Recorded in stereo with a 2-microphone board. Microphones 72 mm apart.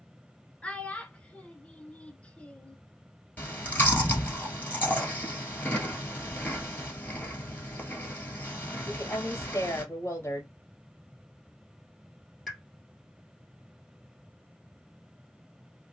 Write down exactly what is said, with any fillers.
I actually need to. You could only stare, bewildered.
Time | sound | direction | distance
0.6 | a child speaking | 20° left (ahead or behind) | 0.6 m
3.4 | chewing | 25° left (ahead or behind) | 1.4 m
8.8 | a woman speaking | 30° left (ahead or behind) | 1.6 m
12.5 | a pop | centre (ahead or behind) | 1.3 m